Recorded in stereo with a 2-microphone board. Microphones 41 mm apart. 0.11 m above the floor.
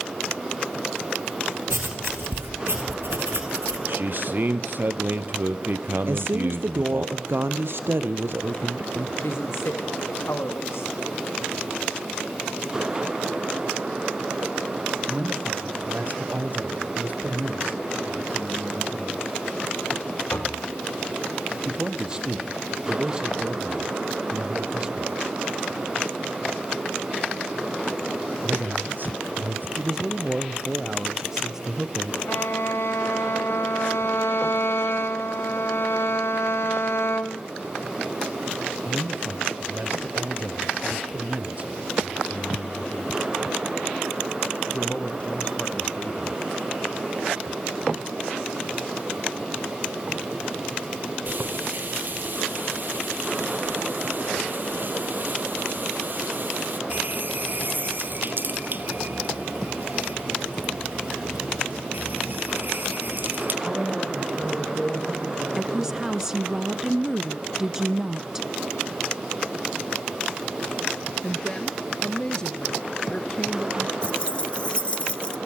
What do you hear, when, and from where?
1.7 s writing: 70° right (ahead or behind), 5 m
3.9 s a man speaking: 55° right (ahead or behind), 2.5 m
6.1 s a woman speaking: 65° right (ahead or behind), 2.5 m
9.2 s a woman speaking: 80° left, 6.5 m
15.1 s a man speaking: 40° right (ahead or behind), 5.5 m
20.3 s knocking: 55° left (ahead or behind), 8.5 m
21.6 s a man speaking: 20° right (ahead or behind), 3 m
28.4 s a man speaking: 50° right (ahead or behind), 3 m
29.8 s a man speaking: 15° right (ahead or behind), 2 m
32.3 s a violin: 80° left, 2.5 m
38.9 s a man speaking: 40° right (ahead or behind), 2.5 m
44.7 s a man speaking: 35° left (ahead or behind), 5 m
51.3 s frying: 50° right (ahead or behind), 4 m
56.9 s a running tap: 55° right (ahead or behind), 1.5 m
63.6 s a woman speaking: 10° right (ahead or behind), 9.5 m
65.6 s a woman speaking: 15° right (ahead or behind), 1.1 m
71.2 s a woman speaking: 25° left (ahead or behind), 1.4 m
74.0 s keys jangling: 30° left (ahead or behind), 1.0 m